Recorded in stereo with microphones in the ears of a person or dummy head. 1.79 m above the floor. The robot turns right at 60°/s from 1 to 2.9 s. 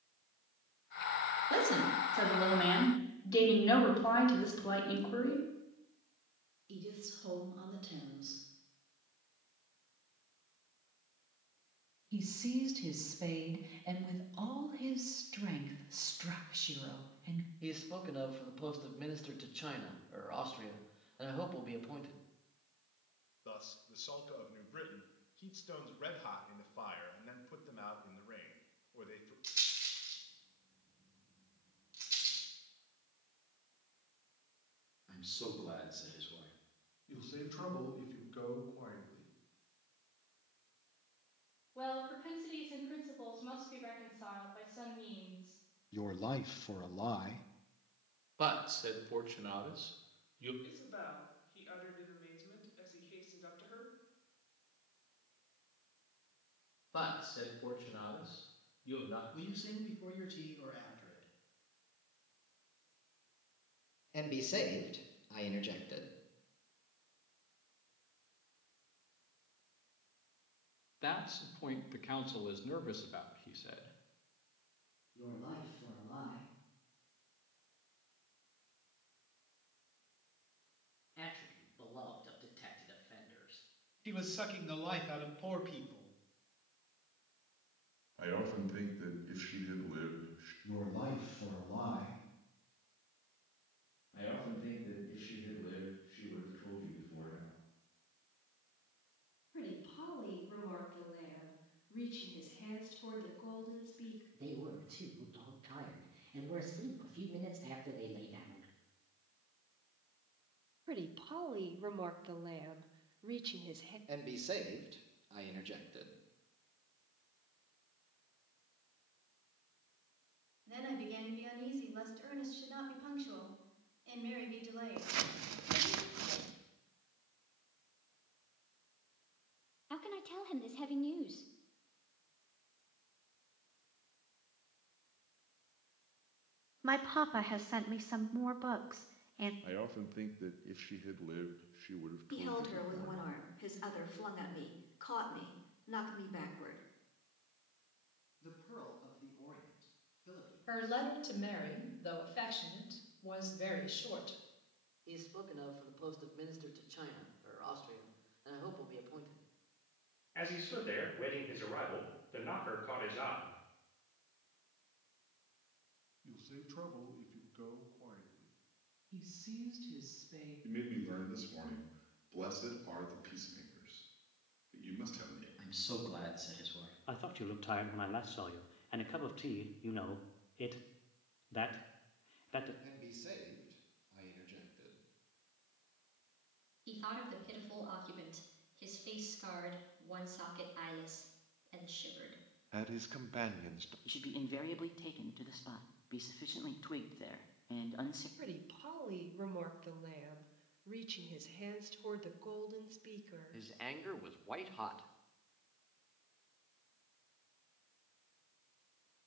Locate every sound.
1.5 s a woman speaking: 65° right, 3.5 m; by 5.5 s 20° left, 3.5 m
6.7 s a woman speaking: 65° right (ahead or behind), 3 m
12.1 s a woman speaking: 20° right (ahead or behind), 2 m
17.6 s a man speaking: 5° right (ahead or behind), 2.0 m
23.4 s a man speaking: 60° left (ahead or behind), 1.4 m
29.4 s a rattle: 20° right (ahead or behind), 1.8 m
35.1 s a man speaking: centre (ahead or behind), 5.5 m
37.1 s a man speaking: 75° left (ahead or behind), 2.5 m
41.8 s a woman speaking: 10° left (ahead or behind), 3 m
45.9 s a man speaking: 20° left (ahead or behind), 0.5 m
48.4 s a man speaking: 50° right (ahead or behind), 1.4 m
50.6 s a woman speaking: 65° left (ahead or behind), 3.5 m
56.9 s a man speaking: 85° left, 1.4 m
59.3 s a man speaking: 40° left (ahead or behind), 3.5 m
64.1 s a man speaking: 45° left (ahead or behind), 1.2 m
71.0 s a man speaking: 55° left (ahead or behind), 0.9 m
75.2 s a man speaking: 60° left (ahead or behind), 4.5 m
81.2 s a man speaking: 10° left (ahead or behind), 4 m
84.0 s a man speaking: centre (ahead or behind), 2.5 m
88.2 s a man speaking: 85° right, 2.5 m
90.6 s a man speaking: 80° left, 2 m
94.1 s a man speaking: 60° left (ahead or behind), 6 m
99.5 s a woman speaking: 75° left (ahead or behind), 3.5 m
104.3 s a man speaking: 35° right (ahead or behind), 6 m
110.9 s a woman speaking: 30° right (ahead or behind), 0.8 m
114.1 s a man speaking: 35° right (ahead or behind), 1.4 m
120.7 s a woman speaking: 70° right (ahead or behind), 3.5 m
125.0 s scissors: 80° right, 0.6 m
129.9 s a woman speaking: 5° left (ahead or behind), 1.0 m
136.8 s a woman speaking: 15° right (ahead or behind), 0.5 m
139.6 s a man speaking: 55° right (ahead or behind), 0.5 m
142.3 s a woman speaking: 55° left (ahead or behind), 1.3 m
148.4 s a man speaking: 50° left (ahead or behind), 3.5 m
150.7 s a woman speaking: 55° left (ahead or behind), 3 m
155.1 s a man speaking: 70° right (ahead or behind), 1.7 m
160.3 s a man speaking: 15° left (ahead or behind), 6.5 m
166.2 s a man speaking: 50° right (ahead or behind), 2.0 m
169.1 s a woman speaking: 50° right (ahead or behind), 5.5 m
170.6 s a man speaking: 50° right (ahead or behind), 6 m
175.6 s a man speaking: centre (ahead or behind), 2.5 m
177.1 s a man speaking: 40° left (ahead or behind), 0.7 m
182.8 s a man speaking: 75° right (ahead or behind), 4 m
186.9 s a woman speaking: 65° right (ahead or behind), 3.5 m
192.7 s a man speaking: 30° right (ahead or behind), 0.6 m
194.1 s a man speaking: 25° left (ahead or behind), 0.6 m
198.4 s a woman speaking: 50° right (ahead or behind), 1.2 m
203.5 s a man speaking: centre (ahead or behind), 0.6 m